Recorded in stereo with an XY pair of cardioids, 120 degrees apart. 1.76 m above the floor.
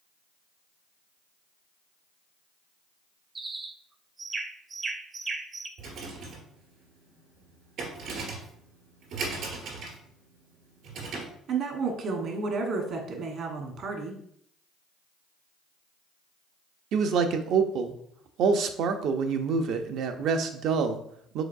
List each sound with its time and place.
3.4 s a bird: 30° right, 0.5 m
5.8 s a rattle: 65° right, 2 m
11.5 s a woman speaking: 55° right, 1.2 m
16.9 s a man speaking: 70° right, 0.6 m